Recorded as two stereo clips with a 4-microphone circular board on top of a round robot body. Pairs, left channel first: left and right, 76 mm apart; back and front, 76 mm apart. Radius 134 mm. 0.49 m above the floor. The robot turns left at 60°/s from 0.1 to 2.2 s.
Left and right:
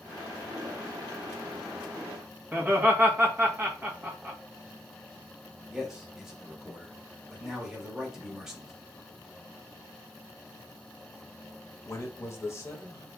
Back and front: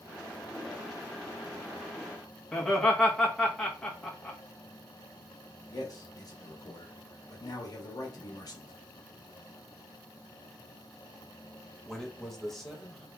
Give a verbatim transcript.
Yes, answered the recorder, but now we have the right to be merciless. When it was the seven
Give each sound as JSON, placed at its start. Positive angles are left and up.
{"t": 2.5, "sound": "laughter", "azimuth_deg": -95, "distance_m": 1.1}
{"t": 5.7, "sound": "a man speaking", "azimuth_deg": -175, "distance_m": 1.1}
{"t": 11.8, "sound": "a man speaking", "azimuth_deg": 95, "distance_m": 1.3}